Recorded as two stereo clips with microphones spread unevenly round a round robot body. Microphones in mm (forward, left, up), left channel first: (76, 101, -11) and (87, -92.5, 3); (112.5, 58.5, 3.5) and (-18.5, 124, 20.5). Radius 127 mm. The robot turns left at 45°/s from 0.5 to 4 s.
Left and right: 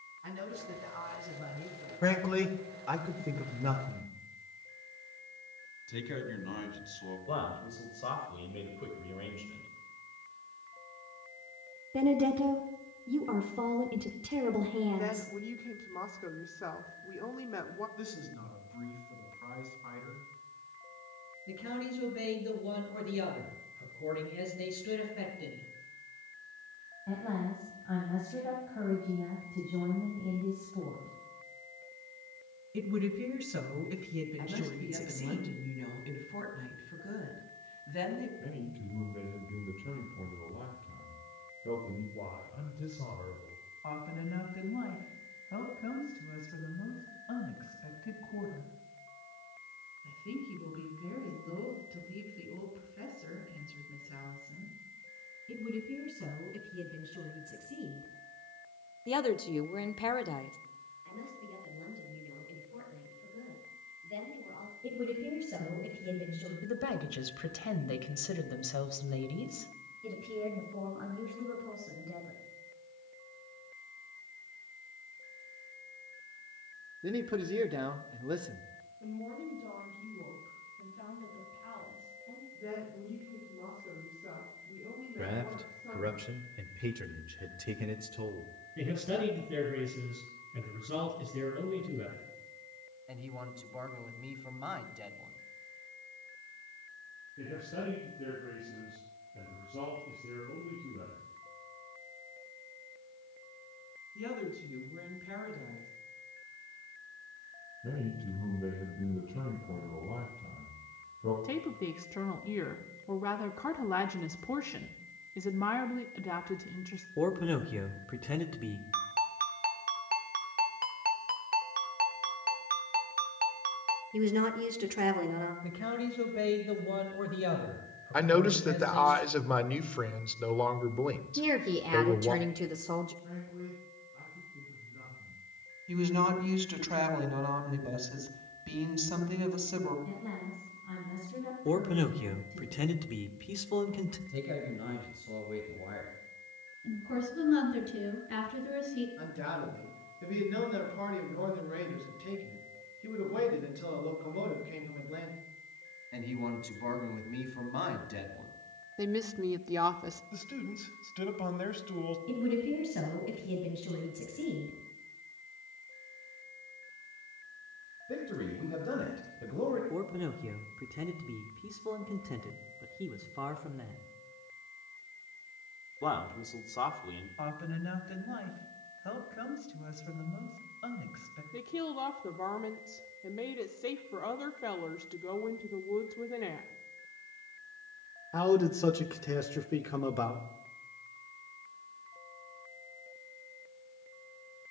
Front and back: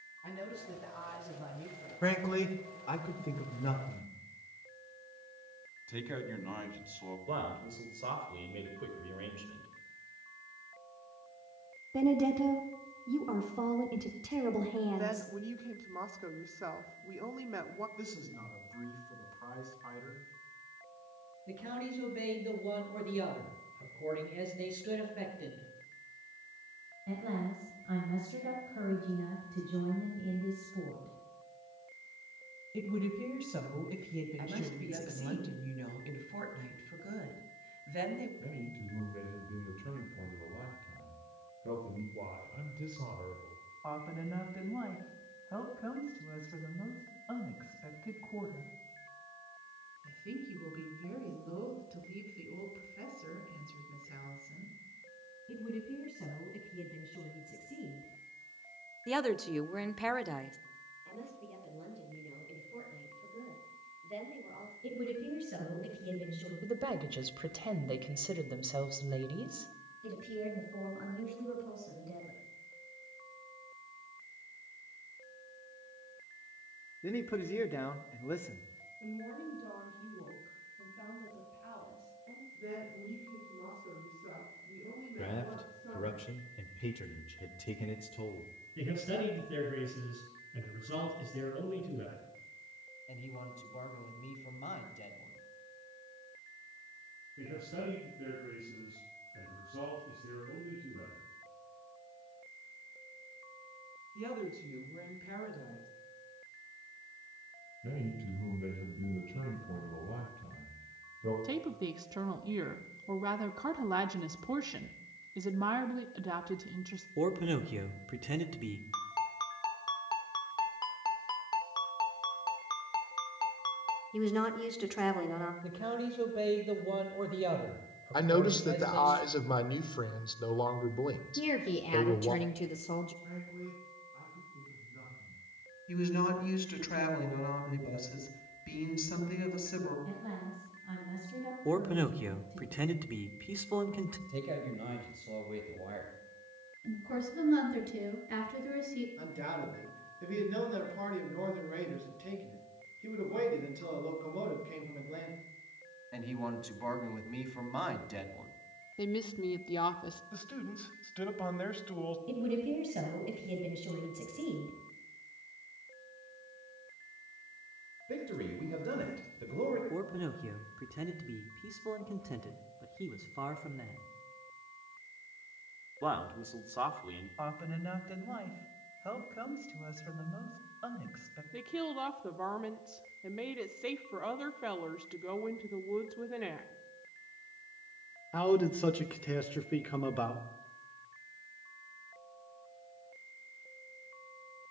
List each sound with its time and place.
0.2 s a man speaking: 90° right, 3.5 m; by 1.9 s 155° right, 3.5 m
2.0 s a man speaking: 40° left, 1.8 m; by 4.1 s 50° right, 1.8 m
5.9 s a man speaking: 75° left, 3 m
7.3 s a man speaking: 145° left, 2.5 m
11.9 s a woman speaking: 140° right, 1.1 m
14.9 s a woman speaking: 110° left, 1.3 m
18.0 s a man speaking: 90° left, 5 m
21.5 s a man speaking: 130° left, 7 m
27.1 s a woman speaking: 175° left, 3 m
32.7 s a woman speaking: 135° right, 2.5 m
34.4 s a woman speaking: 145° left, 3 m
38.4 s a man speaking: 150° left, 7 m
42.1 s a man speaking: 145° left, 2.0 m
43.8 s a woman speaking: 75° left, 3.5 m
50.0 s a woman speaking: 150° left, 5.5 m
55.5 s a woman speaking: 125° right, 3.5 m
59.1 s a woman speaking: 55° left, 0.9 m
61.0 s a woman speaking: 110° left, 9 m
64.8 s a woman speaking: 165° right, 9 m
66.6 s a woman speaking: 95° left, 1.8 m
70.0 s a woman speaking: 175° right, 5.5 m
77.0 s a man speaking: 55° right, 0.8 m
79.0 s a woman speaking: 145° left, 8 m
82.5 s a woman speaking: straight behind, 7.5 m
85.2 s a man speaking: 55° right, 1.1 m
88.8 s a man speaking: 145° right, 6.5 m
93.1 s a man speaking: straight ahead, 3 m
97.4 s a man speaking: 155° left, 5.5 m
104.2 s a woman speaking: 140° left, 6.5 m
107.8 s a man speaking: 170° left, 8 m
111.4 s a woman speaking: 130° left, 0.8 m
117.2 s a man speaking: 170° left, 1.1 m
118.9 s a ringtone: 70° right, 1.0 m
124.1 s a woman speaking: 110° right, 1.2 m
125.6 s a man speaking: 105° left, 2.0 m
128.1 s a man speaking: 15° left, 1.4 m
131.4 s a woman speaking: 15° right, 1.1 m
133.2 s a man speaking: 155° left, 5.5 m
135.9 s a woman speaking: 25° right, 3 m
140.1 s a woman speaking: 110° left, 4.5 m
141.7 s a man speaking: 75° left, 1.3 m
144.3 s a man speaking: 125° left, 2 m
146.8 s a woman speaking: 140° left, 6 m
149.2 s a man speaking: 125° left, 7 m
156.1 s a man speaking: 65° left, 3.5 m
159.0 s a woman speaking: 20° right, 0.8 m
160.3 s a man speaking: 55° left, 2.5 m
162.3 s a woman speaking: 120° left, 3 m
168.1 s a man speaking: 160° left, 2 m
169.9 s a man speaking: 150° right, 0.9 m
176.0 s a man speaking: 85° left, 1.4 m
177.4 s a woman speaking: 75° left, 3 m
181.5 s a woman speaking: 65° left, 0.9 m
188.3 s a man speaking: 35° left, 1.1 m